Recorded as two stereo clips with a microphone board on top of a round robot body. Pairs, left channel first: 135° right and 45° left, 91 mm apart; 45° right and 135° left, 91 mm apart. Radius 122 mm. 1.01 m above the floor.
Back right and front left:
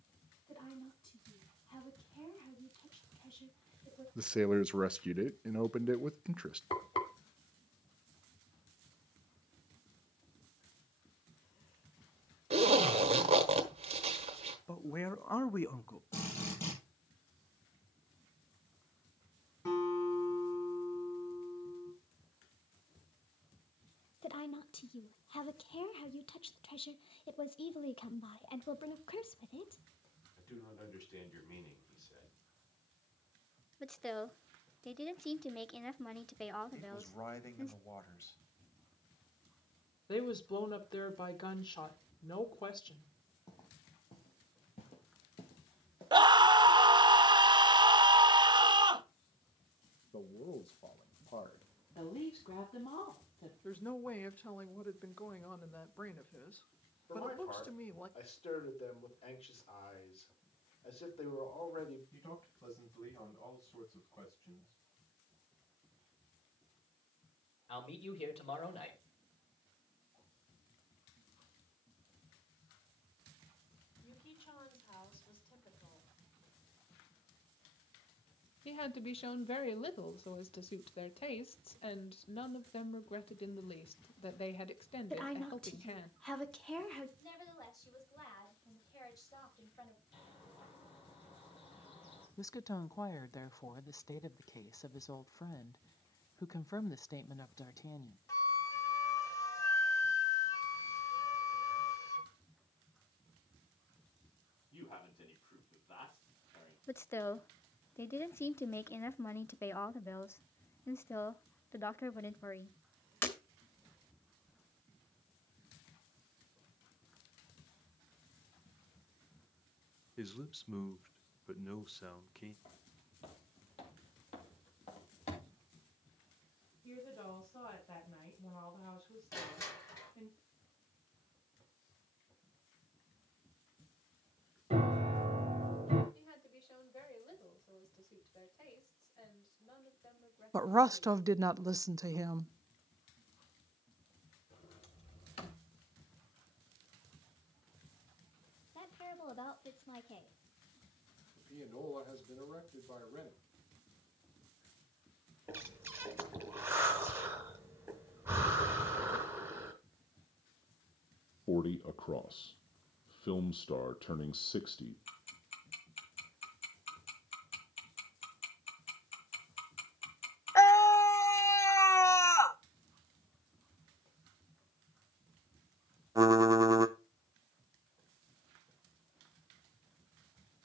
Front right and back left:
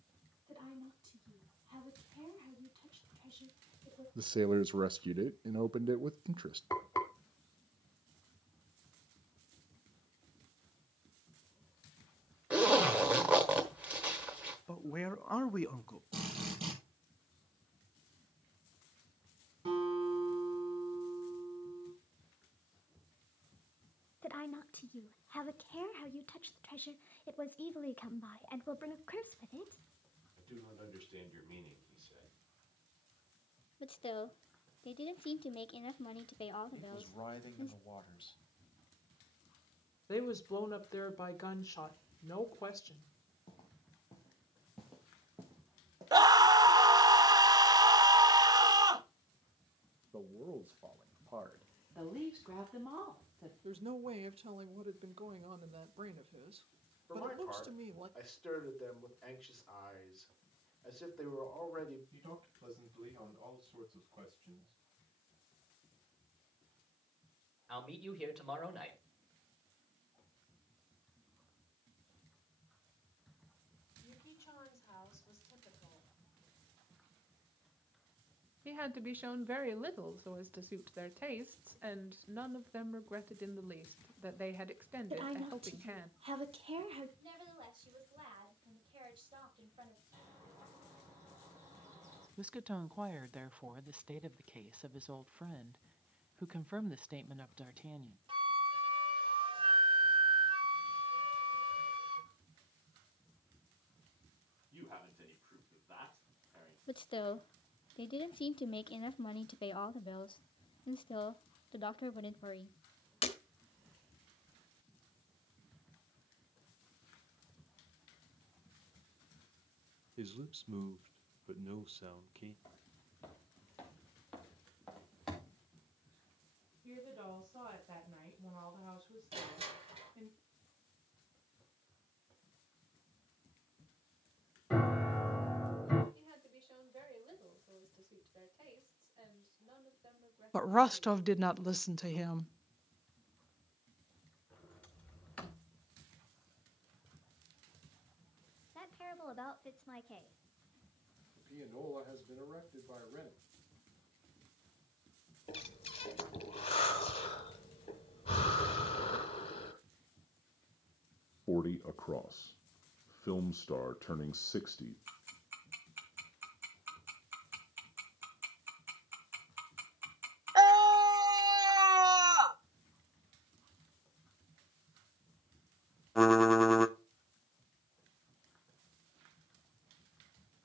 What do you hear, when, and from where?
0.5 s a woman speaking: straight behind, 8.5 m
4.2 s a man speaking: 125° left, 0.5 m
6.7 s frying: 105° right, 2.5 m
12.5 s a zipper: 55° left, 1.1 m
14.7 s a man speaking: 110° right, 0.8 m
16.1 s a drill: 160° left, 8.5 m
19.6 s a guitar: 165° left, 9 m
24.2 s a woman speaking: 120° right, 0.8 m
30.4 s a man speaking: 170° left, 7 m
33.8 s a woman speaking: 50° right, 0.7 m
36.7 s a man speaking: 75° right, 1.6 m
40.1 s a woman speaking: 100° right, 1.8 m
43.5 s footsteps: 80° right, 2.5 m; by 46.9 s 175° left, 4 m
46.1 s a scream: 85° left, 0.6 m
50.1 s a man speaking: 155° right, 0.9 m
52.0 s a woman speaking: 145° right, 3 m
53.6 s a woman speaking: 150° left, 1.1 m
57.1 s a man speaking: 135° right, 5 m
62.1 s a man speaking: 170° left, 8.5 m
67.7 s a man speaking: 140° right, 4.5 m
74.0 s a woman speaking: 105° right, 4 m
78.7 s a woman speaking: 155° right, 1.1 m
85.1 s a woman speaking: 140° left, 2.5 m
87.2 s a woman speaking: 175° left, 5.5 m
90.1 s a bird: 165° right, 6 m
92.4 s a woman speaking: 155° right, 0.8 m
98.3 s a flute: 170° left, 2.5 m
104.7 s a man speaking: 160° right, 7.5 m
106.9 s a woman speaking: 75° right, 0.7 m
113.2 s breaking glass: 65° right, 1.1 m
120.2 s a man speaking: 135° left, 0.6 m
122.7 s footsteps: 110° right, 1.9 m; by 125.5 s 135° right, 3 m
126.8 s a woman speaking: straight behind, 5.5 m
129.3 s crushing: 160° left, 4.5 m
134.7 s a piano: 40° left, 1.1 m
136.1 s a woman speaking: straight behind, 6.5 m
140.5 s a woman speaking: 40° left, 0.5 m
144.5 s a sliding door: 125° right, 2.5 m
148.8 s a woman speaking: 125° right, 1.7 m
151.3 s a man speaking: 160° right, 8 m
155.5 s breathing: 25° right, 0.9 m
161.5 s a man speaking: 105° right, 0.5 m
165.1 s ticking: 160° right, 1.5 m
170.6 s a scream: 170° left, 0.5 m
176.2 s typing on a keyboard: 40° left, 0.9 m